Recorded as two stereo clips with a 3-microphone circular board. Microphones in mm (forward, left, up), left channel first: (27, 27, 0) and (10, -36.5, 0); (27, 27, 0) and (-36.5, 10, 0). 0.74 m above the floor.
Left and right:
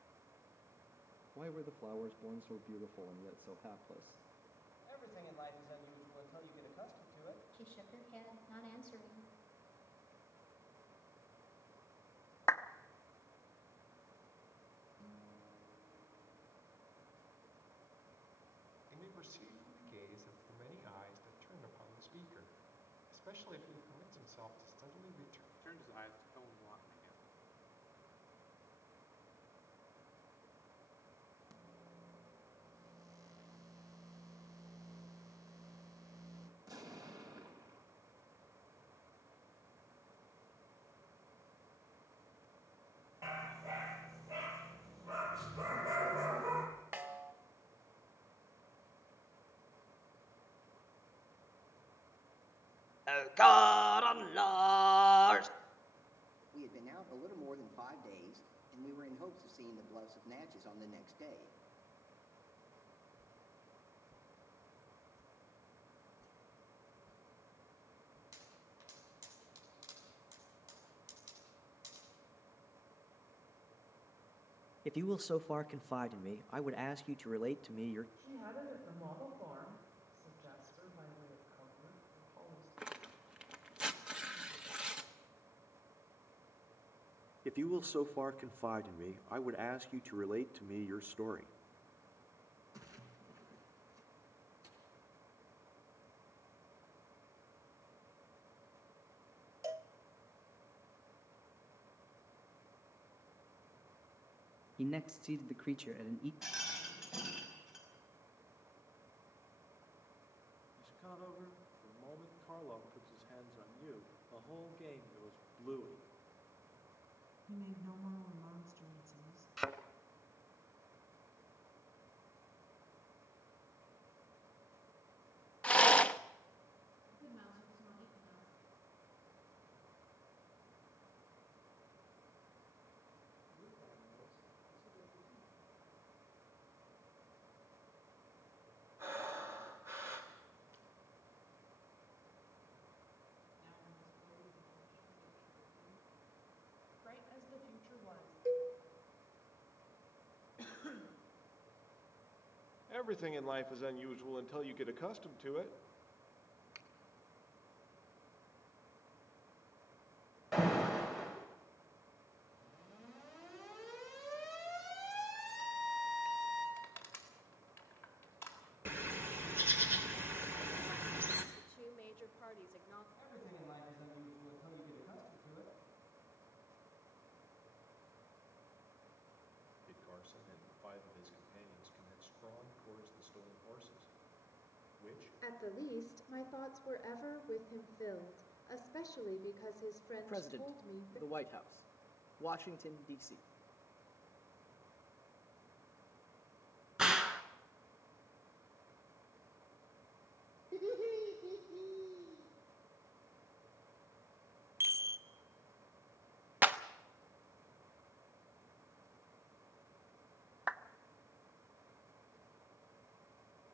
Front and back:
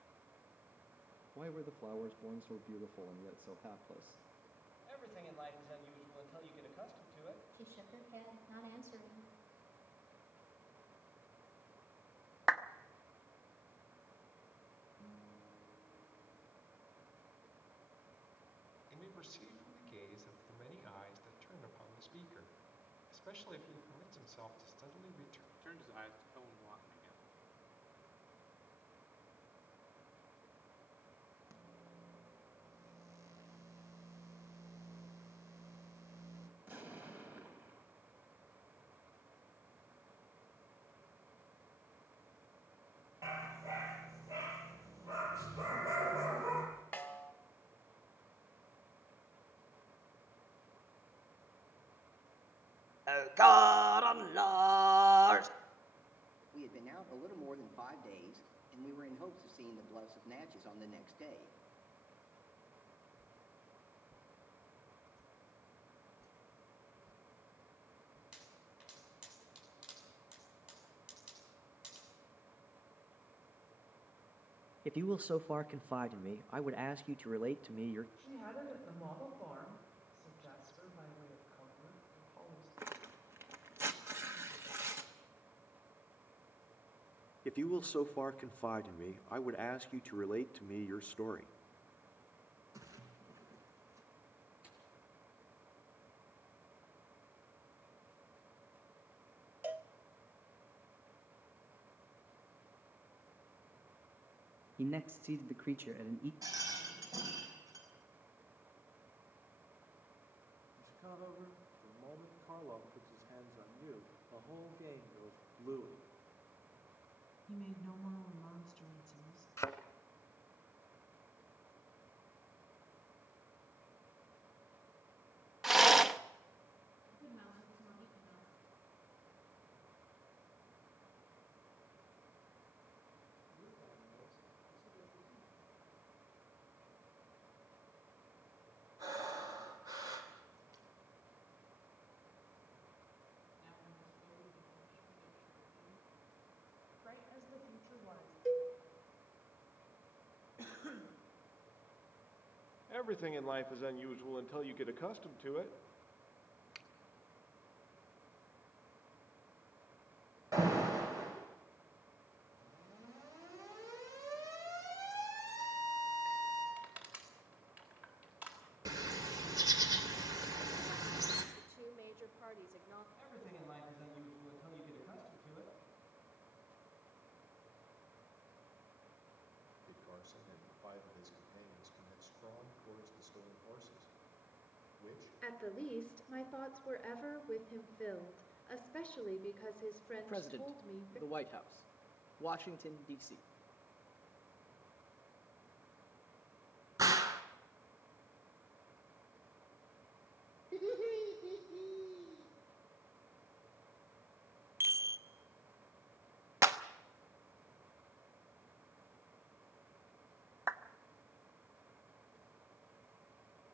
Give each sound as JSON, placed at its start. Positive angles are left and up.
{"t": 1.4, "sound": "a man speaking", "azimuth_deg": -135, "distance_m": 0.9}
{"t": 4.8, "sound": "a man speaking", "azimuth_deg": 115, "distance_m": 5.0}
{"t": 7.5, "sound": "a woman speaking", "azimuth_deg": 145, "distance_m": 4.5}
{"t": 12.5, "sound": "a clap", "azimuth_deg": 110, "distance_m": 0.9}
{"t": 15.0, "sound": "a guitar", "azimuth_deg": -105, "distance_m": 7.0}
{"t": 18.9, "sound": "a man speaking", "azimuth_deg": -70, "distance_m": 3.0}
{"t": 25.5, "sound": "a man speaking", "azimuth_deg": 125, "distance_m": 2.0}
{"t": 31.5, "sound": "a microwave", "azimuth_deg": -125, "distance_m": 2.5}
{"t": 36.6, "sound": "an explosion", "azimuth_deg": -105, "distance_m": 2.0}
{"t": 43.2, "sound": "a dog barking", "azimuth_deg": -130, "distance_m": 6.0}
{"t": 46.9, "sound": "a snare drum", "azimuth_deg": -55, "distance_m": 1.7}
{"t": 53.1, "sound": "singing", "azimuth_deg": 155, "distance_m": 0.8}
{"t": 56.5, "sound": "a man speaking", "azimuth_deg": -100, "distance_m": 2.0}
{"t": 63.2, "sound": "a whoosh", "azimuth_deg": -130, "distance_m": 2.0}
{"t": 68.3, "sound": "a pop", "azimuth_deg": -85, "distance_m": 6.5}
{"t": 74.8, "sound": "a man speaking", "azimuth_deg": 165, "distance_m": 0.7}
{"t": 78.2, "sound": "a woman speaking", "azimuth_deg": -85, "distance_m": 4.5}
{"t": 82.8, "sound": "tearing paper", "azimuth_deg": -175, "distance_m": 1.4}
{"t": 87.5, "sound": "a man speaking", "azimuth_deg": -50, "distance_m": 0.9}
{"t": 92.7, "sound": "a splash", "azimuth_deg": -130, "distance_m": 3.0}
{"t": 94.6, "sound": "tearing paper", "azimuth_deg": -95, "distance_m": 6.5}
{"t": 99.6, "sound": "a cowbell", "azimuth_deg": -110, "distance_m": 0.7}
{"t": 104.8, "sound": "a man speaking", "azimuth_deg": -175, "distance_m": 0.8}
{"t": 106.4, "sound": "a rattle", "azimuth_deg": 170, "distance_m": 5.5}
{"t": 110.8, "sound": "a man speaking", "azimuth_deg": 165, "distance_m": 2.0}
{"t": 117.5, "sound": "a woman speaking", "azimuth_deg": -70, "distance_m": 5.0}
{"t": 119.6, "sound": "a thud", "azimuth_deg": -15, "distance_m": 1.0}
{"t": 125.6, "sound": "a rattle", "azimuth_deg": 115, "distance_m": 0.7}
{"t": 127.1, "sound": "a woman speaking", "azimuth_deg": -115, "distance_m": 7.5}
{"t": 133.5, "sound": "a man speaking", "azimuth_deg": 180, "distance_m": 10.0}
{"t": 139.0, "sound": "breathing", "azimuth_deg": -150, "distance_m": 3.0}
{"t": 143.6, "sound": "a woman speaking", "azimuth_deg": -90, "distance_m": 9.5}
{"t": 147.0, "sound": "a woman speaking", "azimuth_deg": 150, "distance_m": 5.0}
{"t": 148.4, "sound": "a cowbell", "azimuth_deg": -75, "distance_m": 3.0}
{"t": 150.6, "sound": "a cough", "azimuth_deg": 140, "distance_m": 4.0}
{"t": 152.9, "sound": "a man speaking", "azimuth_deg": 20, "distance_m": 1.0}
{"t": 156.8, "sound": "a finger snap", "azimuth_deg": -75, "distance_m": 1.2}
{"t": 160.5, "sound": "an alarm", "azimuth_deg": 165, "distance_m": 6.0}
{"t": 166.8, "sound": "crushing", "azimuth_deg": 130, "distance_m": 4.0}
{"t": 168.8, "sound": "a bird", "azimuth_deg": -155, "distance_m": 2.5}
{"t": 171.6, "sound": "a woman speaking", "azimuth_deg": 145, "distance_m": 1.9}
{"t": 173.2, "sound": "a man speaking", "azimuth_deg": 110, "distance_m": 5.5}
{"t": 179.9, "sound": "a man speaking", "azimuth_deg": -175, "distance_m": 4.0}
{"t": 185.4, "sound": "a woman speaking", "azimuth_deg": 90, "distance_m": 2.5}
{"t": 190.2, "sound": "a man speaking", "azimuth_deg": 60, "distance_m": 0.8}
{"t": 197.0, "sound": "a gunshot", "azimuth_deg": 180, "distance_m": 1.3}
{"t": 200.7, "sound": "laughter", "azimuth_deg": -85, "distance_m": 3.0}
{"t": 204.8, "sound": "a chime", "azimuth_deg": -135, "distance_m": 0.6}
{"t": 206.6, "sound": "a clap", "azimuth_deg": -155, "distance_m": 0.9}
{"t": 210.7, "sound": "a clap", "azimuth_deg": -165, "distance_m": 0.6}